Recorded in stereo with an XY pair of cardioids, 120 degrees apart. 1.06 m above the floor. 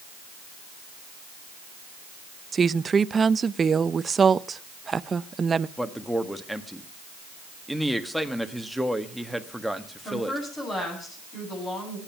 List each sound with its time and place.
2.5 s a woman speaking: 30° right, 0.5 m
5.8 s a man speaking: straight ahead, 1.5 m
10.1 s a woman speaking: 35° left, 10 m